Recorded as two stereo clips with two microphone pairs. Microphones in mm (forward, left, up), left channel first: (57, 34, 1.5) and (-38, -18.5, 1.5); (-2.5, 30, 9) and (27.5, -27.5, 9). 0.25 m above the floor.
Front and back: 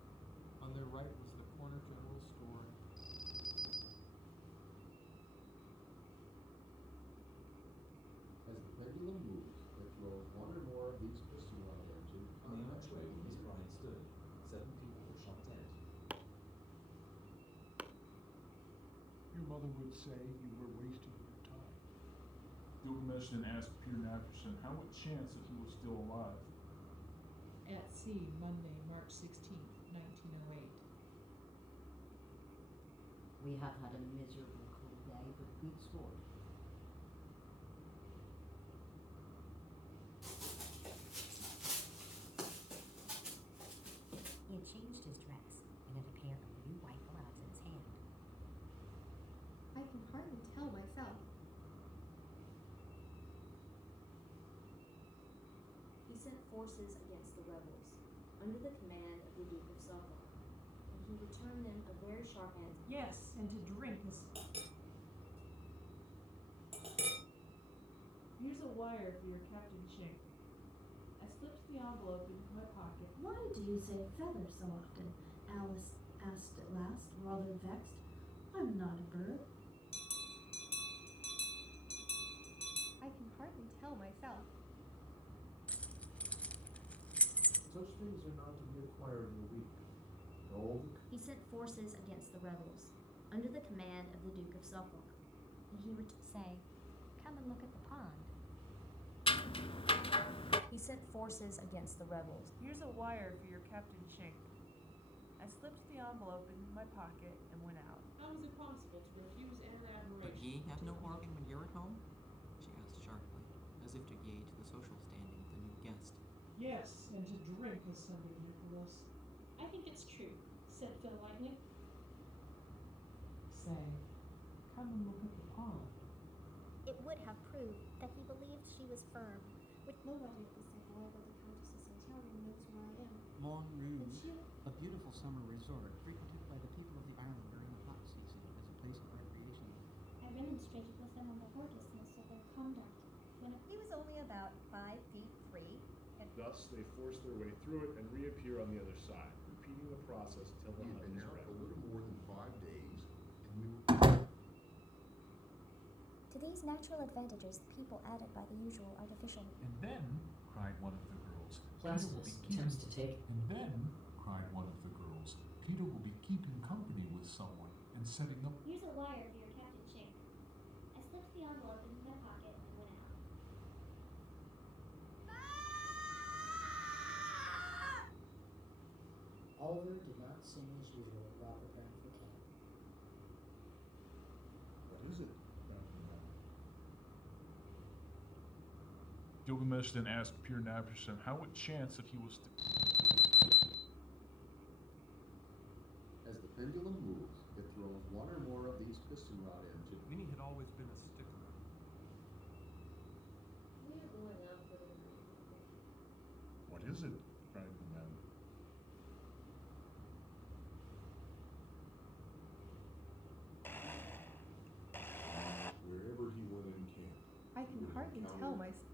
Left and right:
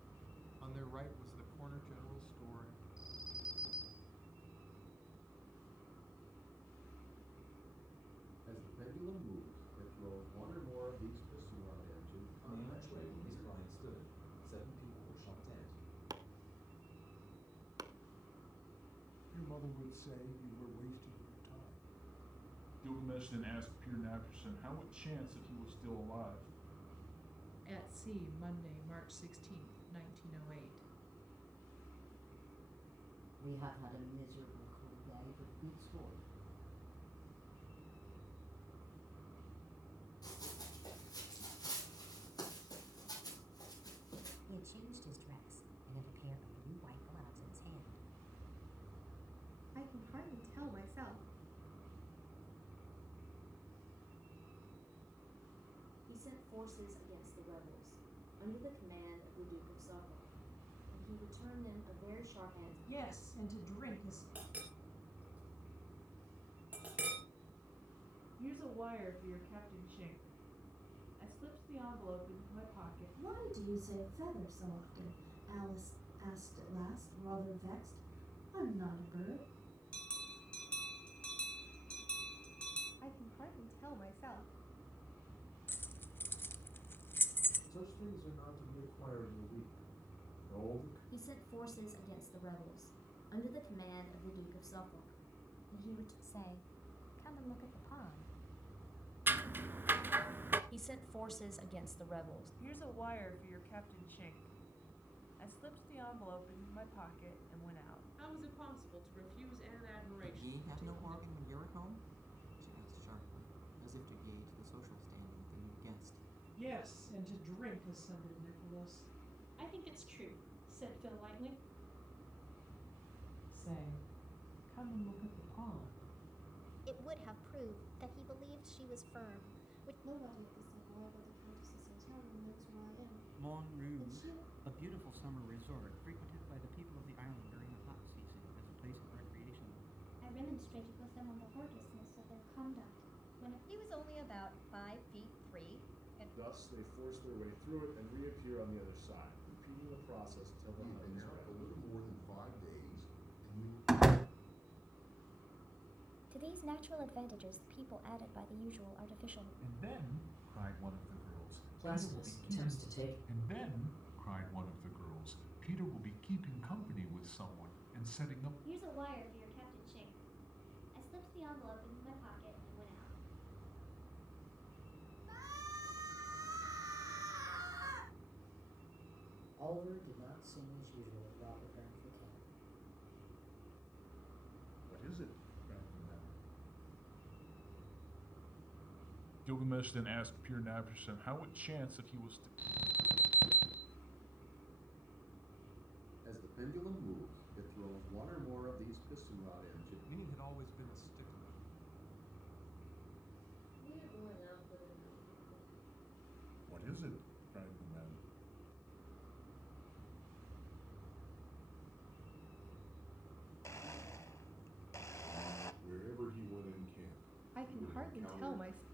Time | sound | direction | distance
0.6 | a man speaking | 15° left | 2 m
3.0 | an alarm | 125° left | 3.5 m
8.4 | a man speaking | 130° right | 6 m
12.4 | a man speaking | 85° left | 8.5 m
16.1 | chopping | 75° right | 0.7 m
19.3 | a man speaking | 135° left | 2.0 m
22.8 | a man speaking | 5° left | 1.9 m
27.6 | a woman speaking | 150° right | 3 m
33.4 | a man speaking | 50° right | 2 m
40.2 | running footsteps | 120° left | 8 m
44.5 | a woman speaking | 85° right | 1.9 m
49.8 | a woman speaking | 20° right | 3.5 m
56.1 | a woman speaking | 40° right | 5.5 m
62.9 | a woman speaking | 140° left | 2 m
64.3 | a clink | 130° right | 3.5 m
68.4 | a woman speaking | 5° right | 3 m
73.2 | a woman speaking | 75° right | 3.5 m
79.9 | a bell | 45° left | 3 m
83.0 | a woman speaking | 130° left | 1.3 m
85.7 | keys jangling | 95° left | 0.8 m
87.7 | a man speaking | 130° left | 8.5 m
91.1 | a woman speaking | 125° left | 3 m
96.2 | a woman speaking | 130° left | 1.7 m
99.3 | scissors | 5° right | 0.6 m
100.7 | a woman speaking | 35° left | 1.4 m
102.6 | a woman speaking | 150° left | 1.4 m
108.2 | a woman speaking | 145° right | 4 m
110.2 | a man speaking | 60° right | 2 m
116.6 | a woman speaking | 155° right | 4.5 m
119.6 | a woman speaking | 140° right | 6 m
123.5 | a woman speaking | 60° left | 2 m
126.9 | a woman speaking | 115° right | 0.9 m
130.0 | a woman speaking | 40° right | 5.5 m
133.4 | a man speaking | 115° right | 1.5 m
140.2 | a woman speaking | 140° right | 5.5 m
143.7 | a woman speaking | straight behind | 1.1 m
146.4 | a man speaking | 70° right | 3.5 m
150.8 | a man speaking | 130° left | 4 m
153.9 | a door slam | 145° right | 1.0 m
156.3 | a woman speaking | 10° right | 1.1 m
159.6 | a man speaking | 55° right | 1.7 m
161.8 | a man speaking | 130° left | 7 m
163.3 | a man speaking | 170° right | 1.9 m
168.7 | a woman speaking | 145° right | 6.5 m
175.3 | a shout | 70° right | 2.5 m
179.6 | a man speaking | 100° right | 5 m
184.9 | a man speaking | 170° right | 3.5 m
189.5 | a man speaking | 35° right | 1.0 m
192.6 | an alarm | 110° right | 1.7 m
196.2 | a man speaking | 100° right | 4.5 m
200.1 | a man speaking | 95° left | 2.0 m
203.8 | a woman speaking | 80° left | 6.5 m
206.7 | a man speaking | 75° right | 1.7 m
213.6 | a blender | 95° left | 0.7 m
215.8 | a man speaking | straight ahead | 4 m
217.6 | a woman speaking | 105° right | 1.2 m